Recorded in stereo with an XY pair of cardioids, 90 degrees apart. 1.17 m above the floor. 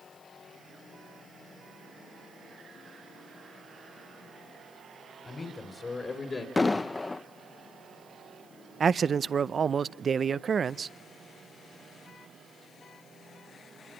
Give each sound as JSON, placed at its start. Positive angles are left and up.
{"t": 5.2, "sound": "a man speaking", "azimuth_deg": 35, "distance_m": 3.5}
{"t": 6.6, "sound": "an explosion", "azimuth_deg": 25, "distance_m": 0.6}
{"t": 8.8, "sound": "a man speaking", "azimuth_deg": -45, "distance_m": 0.6}